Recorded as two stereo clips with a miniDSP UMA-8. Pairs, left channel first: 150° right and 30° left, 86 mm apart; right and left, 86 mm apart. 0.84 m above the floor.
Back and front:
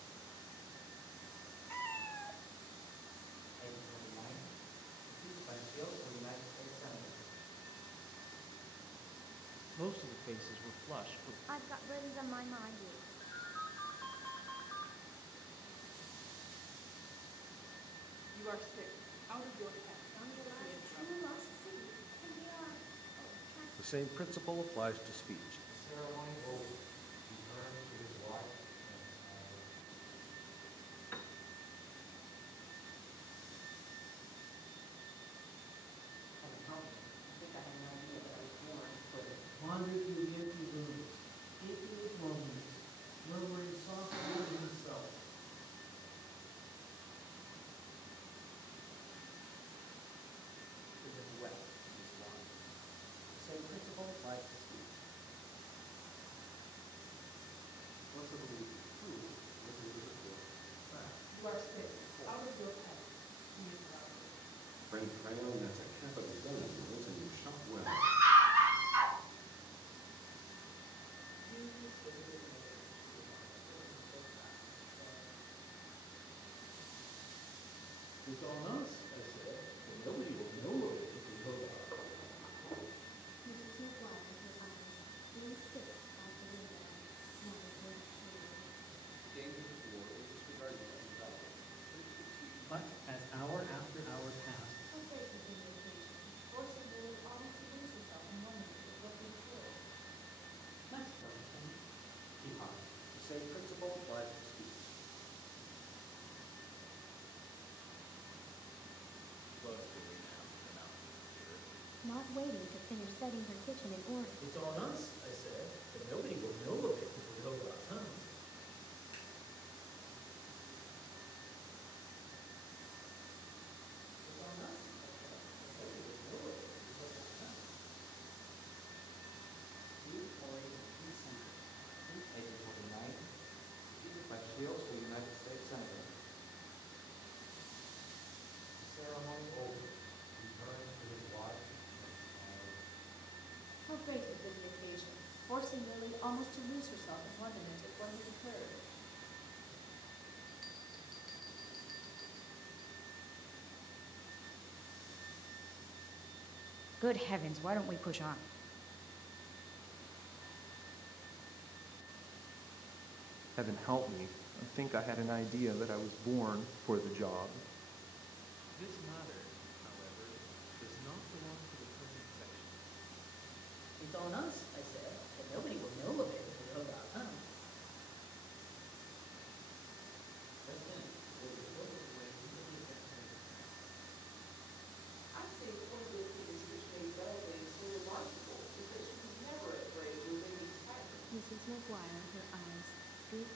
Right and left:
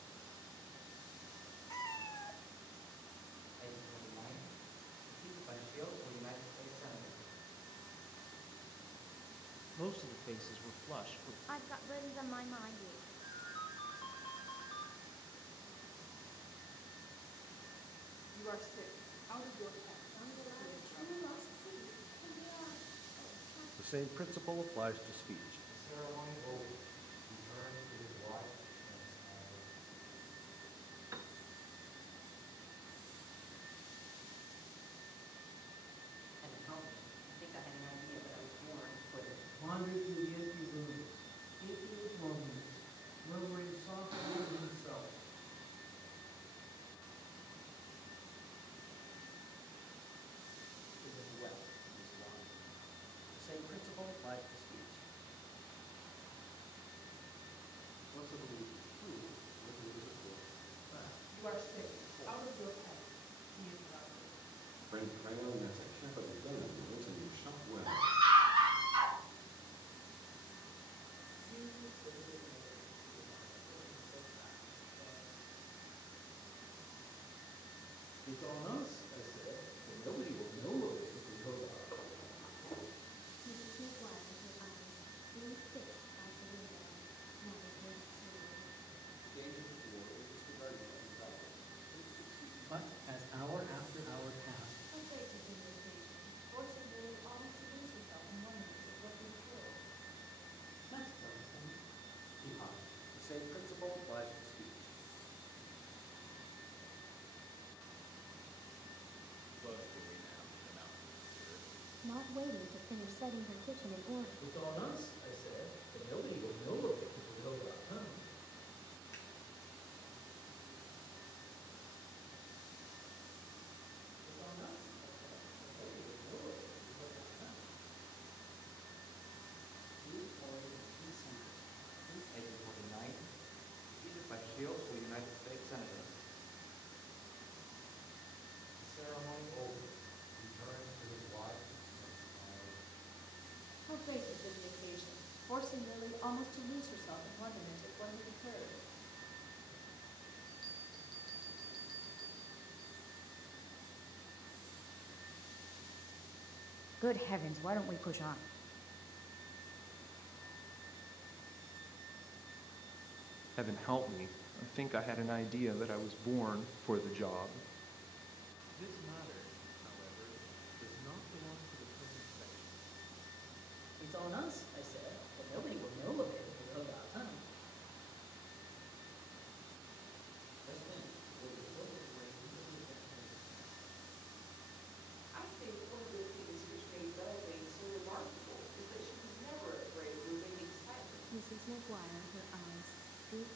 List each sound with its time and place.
1.7 s a cat meowing: 95° right, 0.9 m
3.6 s a man speaking: 160° left, 4 m
9.8 s a man speaking: 25° right, 0.6 m
11.5 s a woman speaking: 15° right, 0.6 m
13.2 s a ringtone: 85° right, 1.4 m
18.3 s a woman speaking: 45° right, 1.2 m
20.1 s a woman speaking: 85° right, 1.8 m
23.8 s a man speaking: 140° left, 0.5 m
25.7 s a man speaking: 150° left, 4 m
31.1 s a piano: 145° left, 0.6 m
36.4 s a woman speaking: 175° right, 2 m
39.5 s a man speaking: 160° right, 4.5 m
44.1 s a cupboard door: 110° left, 2.5 m
51.0 s a man speaking: 85° right, 2.5 m
53.4 s a man speaking: straight ahead, 1.3 m
58.1 s a man speaking: 115° right, 1.8 m
61.3 s a woman speaking: 165° right, 5.5 m
64.9 s a man speaking: 85° left, 1.9 m
67.9 s a scream: 90° left, 3 m
71.4 s a woman speaking: 135° left, 5 m
78.3 s a man speaking: 140° right, 1.4 m
81.9 s breathing: 115° right, 1.6 m
83.5 s a woman speaking: 140° right, 1.3 m
89.2 s a man speaking: 65° right, 1.7 m
92.7 s a man speaking: 135° left, 1.6 m
94.9 s a woman speaking: 60° left, 2.0 m
100.9 s a man speaking: 115° right, 3 m
103.2 s a man speaking: 140° right, 1.9 m
109.6 s a man speaking: 155° left, 1.2 m
112.0 s a woman speaking: 140° left, 0.9 m
114.4 s a man speaking: 65° right, 1.9 m
119.1 s scissors: 150° right, 4.5 m
124.2 s a man speaking: 140° left, 2.5 m
130.0 s a man speaking: 95° right, 1.1 m
132.3 s a man speaking: 160° right, 2 m
138.8 s a man speaking: straight behind, 4 m
143.9 s a woman speaking: 120° right, 1.5 m
150.5 s a bell: 115° left, 2 m
157.0 s a woman speaking: 55° right, 0.5 m
163.6 s a woman speaking: 5° right, 0.5 m
168.7 s a man speaking: 105° left, 0.8 m
174.0 s a man speaking: 140° left, 1.7 m
180.7 s a man speaking: 145° left, 3.5 m
185.3 s a woman speaking: 175° left, 4.5 m
191.3 s a woman speaking: 80° left, 0.6 m